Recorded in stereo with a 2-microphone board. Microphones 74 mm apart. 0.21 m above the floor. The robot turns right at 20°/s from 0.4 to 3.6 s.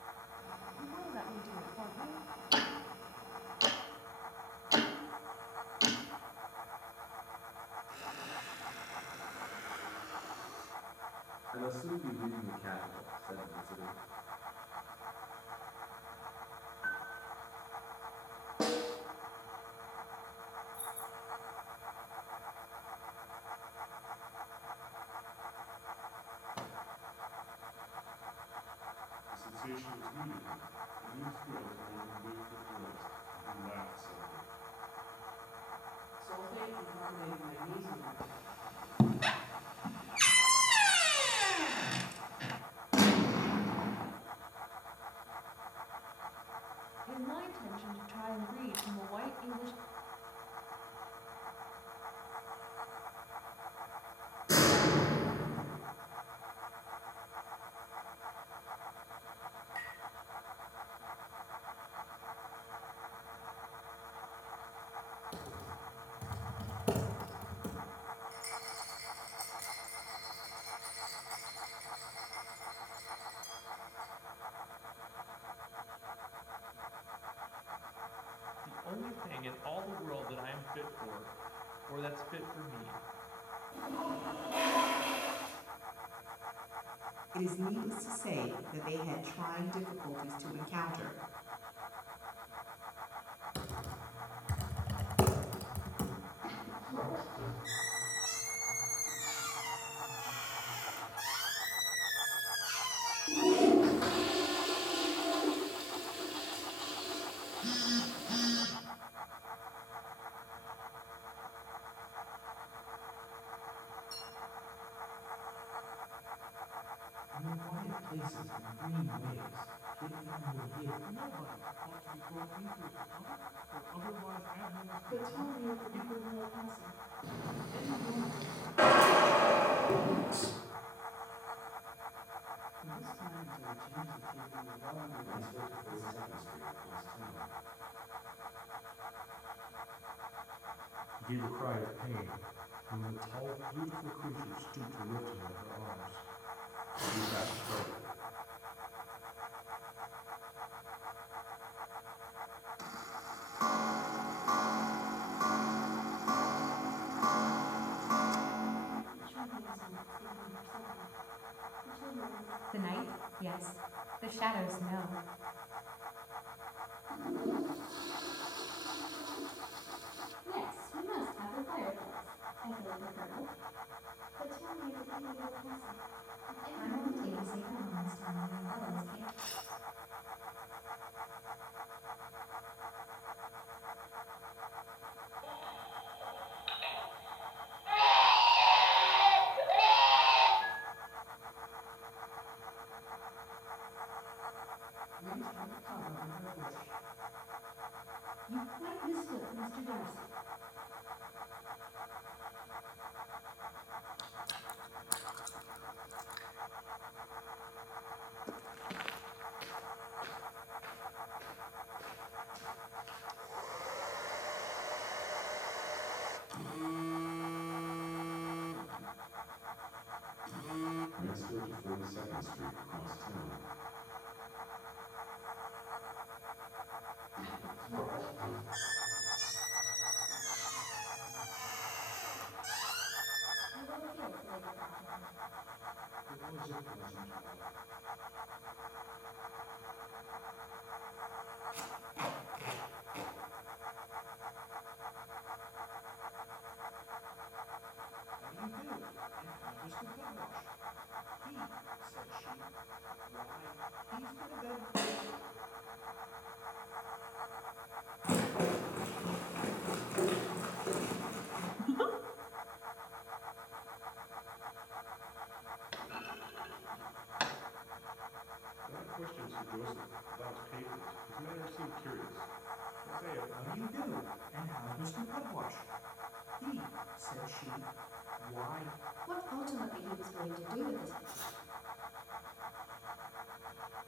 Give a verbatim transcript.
You will let me do it, won't you? I will soon be leaving the capital, said the visitor. The sensation was new to him. A new thrill to one who lived for forest and laughed suddenly. Sulfate and carbonated magnesium. It's my intention to try and read from a white English. The only thing in all the world that I am fit for, or that's fit for me. It is needless to say that they had trying difficulties to encounter. In quiet places and green ways, it found will hear nobody ought to be brought into it, or otherwise animals. But tell me if the people will pass it. From this time to the change of taking the long way to forty-second Street across town. He gave a cry of pain, when the tall, beautiful creature stooped to lift him in her arms. He got started. The night? Yes. The shadows, no. Yes, we must have a fireplace, echoed the colonel. But tell me if the people will pass it. I won't take a safe home this time when the fellows came. Reached for the cover on her bush. You quite mistook Mister Darcy. Transferred to forty-second Street across town. Questions to Joseph about his papers. His manner seemed curious. Isaiah, how do you do? And how's Mister Pugwash? He, said she. Why? What ultimately he was going to do with his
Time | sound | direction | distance
0.8 | a woman speaking | 20° right (ahead or behind) | 1.0 m
2.5 | ticking | 70° right (ahead or behind) | 1.3 m
7.9 | a squeak | 10° right (ahead or behind) | 5 m
11.5 | a man speaking | 40° left (ahead or behind) | 3 m
16.8 | a piano | 20° left (ahead or behind) | 1.2 m
18.6 | a snare drum | 10° right (ahead or behind) | 2 m
20.7 | keys jangling | 15° right (ahead or behind) | 0.8 m
26.6 | a microwave | 15° right (ahead or behind) | 1.0 m
29.3 | a man speaking | 5° left (ahead or behind) | 3.5 m
36.2 | a woman speaking | 65° left (ahead or behind) | 4.5 m
38.2 | a squeak | 10° left (ahead or behind) | 0.7 m
42.9 | a gunshot | 50° left (ahead or behind) | 1.9 m
47.1 | a woman speaking | 5° left (ahead or behind) | 1.1 m
48.7 | a camera shutter | 25° left (ahead or behind) | 0.9 m
54.5 | a door slam | 50° left (ahead or behind) | 1.5 m
59.8 | tapping | 70° left (ahead or behind) | 4 m
65.3 | typing on a keyboard | 15° right (ahead or behind) | 2.5 m
68.3 | a rattle | 35° right (ahead or behind) | 3 m
73.4 | a bell | 25° right (ahead or behind) | 6.5 m
78.7 | a man speaking | 15° left (ahead or behind) | 1.0 m
83.7 | a toilet flushing | 20° right (ahead or behind) | 3 m
87.3 | a woman speaking | 35° right (ahead or behind) | 1.7 m
93.5 | typing on a keyboard | 25° left (ahead or behind) | 1.1 m
96.4 | a squeak | 50° left (ahead or behind) | 7 m
103.3 | a toilet flushing | 5° right (ahead or behind) | 3.5 m
107.6 | a phone buzzing | 10° left (ahead or behind) | 3.5 m
114.1 | a bell | 60° left (ahead or behind) | 6.5 m
117.3 | a man speaking | 30° right (ahead or behind) | 6 m
121.0 | a man speaking | 25° right (ahead or behind) | 1.3 m
125.1 | a woman speaking | 35° left (ahead or behind) | 6 m
127.2 | boiling | 75° right (ahead or behind) | 2.0 m
128.8 | a drill | 35° left (ahead or behind) | 3 m
132.8 | a man speaking | 55° left (ahead or behind) | 5 m
135.2 | a man speaking | 20° left (ahead or behind) | 7 m
141.2 | a man speaking | 40° right (ahead or behind) | 1.6 m
146.9 | tearing paper | 35° left (ahead or behind) | 7 m
152.8 | a chime | 50° right (ahead or behind) | 0.7 m
159.1 | a woman speaking | 20° left (ahead or behind) | 3.5 m
162.7 | a woman speaking | 30° right (ahead or behind) | 1.3 m
167.1 | a toilet flushing | 70° right (ahead or behind) | 0.6 m
170.4 | a woman speaking | 40° left (ahead or behind) | 1.4 m
174.4 | a woman speaking | 55° left (ahead or behind) | 6.5 m
176.8 | a woman speaking | 35° left (ahead or behind) | 7 m
179.3 | a dropped coin | 20° left (ahead or behind) | 0.7 m
185.4 | a baby crying | 15° right (ahead or behind) | 3.5 m
190.6 | a piano | 45° left (ahead or behind) | 6.5 m
195.2 | a woman speaking | 55° left (ahead or behind) | 7.5 m
198.5 | a woman speaking | 30° right (ahead or behind) | 5 m
204.2 | chewing | 60° left (ahead or behind) | 0.9 m
208.5 | footsteps | 10° left (ahead or behind) | 0.6 m
213.3 | a hair dryer | 45° right (ahead or behind) | 0.6 m
216.5 | a phone buzzing | 10° left (ahead or behind) | 0.7 m
221.2 | a man speaking | 45° left (ahead or behind) | 6.5 m
227.4 | a squeak | 40° right (ahead or behind) | 3.5 m
233.7 | a woman speaking | 30° right (ahead or behind) | 1.8 m
236.3 | a man speaking | 15° left (ahead or behind) | 6.5 m
241.7 | tape being pulled | 25° right (ahead or behind) | 2 m
248.4 | a man speaking | 5° right (ahead or behind) | 4 m
254.9 | a snare drum | 30° right (ahead or behind) | 1.3 m
258.2 | a rattle | 30° left (ahead or behind) | 2.5 m
261.8 | a giggle | 5° right (ahead or behind) | 0.7 m
265.9 | a clunk | 20° right (ahead or behind) | 1.0 m
268.9 | a man speaking | 10° left (ahead or behind) | 3 m
273.5 | a man speaking | 35° left (ahead or behind) | 1.6 m
279.3 | a woman speaking | 5° left (ahead or behind) | 2.5 m
281.2 | writing | 60° right (ahead or behind) | 6 m